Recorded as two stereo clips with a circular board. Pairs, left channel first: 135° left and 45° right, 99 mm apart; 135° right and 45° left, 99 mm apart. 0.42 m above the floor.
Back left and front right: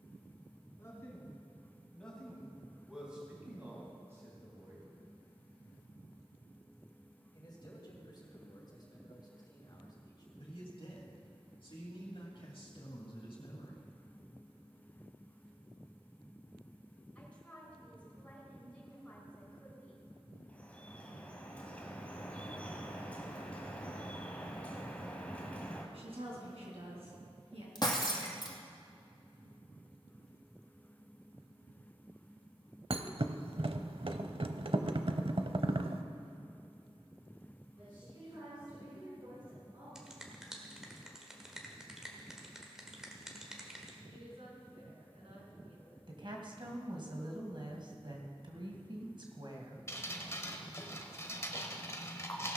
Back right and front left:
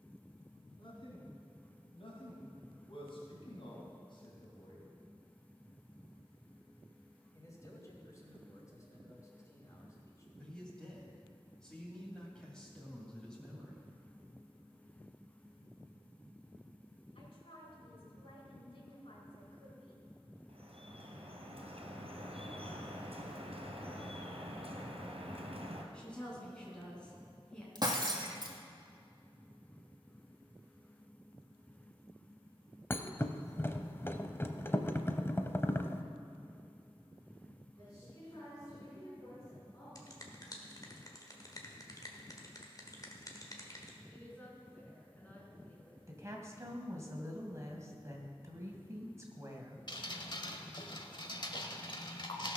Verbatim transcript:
Nothing. Nothing worth speaking of, said the boy. In his diligent pursuit of words, I spent about sixteen hours each. But he is dead, so you need not cast stones at his memory. I tried to be as polite and dignified as I could be. She tells me she does. Yes. The capstone was a little less than three feet square.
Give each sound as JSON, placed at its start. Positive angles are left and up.
{"t": 0.8, "sound": "a man speaking", "azimuth_deg": -160, "distance_m": 4.0}
{"t": 7.3, "sound": "a man speaking", "azimuth_deg": 170, "distance_m": 3.0}
{"t": 10.4, "sound": "a man speaking", "azimuth_deg": 145, "distance_m": 2.5}
{"t": 17.1, "sound": "a woman speaking", "azimuth_deg": -150, "distance_m": 4.0}
{"t": 20.5, "sound": "dripping", "azimuth_deg": 60, "distance_m": 2.0}
{"t": 25.9, "sound": "a woman speaking", "azimuth_deg": -55, "distance_m": 3.5}
{"t": 27.8, "sound": "breaking glass", "azimuth_deg": 90, "distance_m": 1.9}
{"t": 32.9, "sound": "a thud", "azimuth_deg": -70, "distance_m": 0.6}
{"t": 37.8, "sound": "a woman speaking", "azimuth_deg": -85, "distance_m": 5.5}
{"t": 40.0, "sound": "a finger snap", "azimuth_deg": -125, "distance_m": 1.5}
{"t": 44.1, "sound": "a woman speaking", "azimuth_deg": -60, "distance_m": 4.0}
{"t": 46.1, "sound": "a woman speaking", "azimuth_deg": -15, "distance_m": 2.0}
{"t": 49.9, "sound": "dripping", "azimuth_deg": -165, "distance_m": 1.0}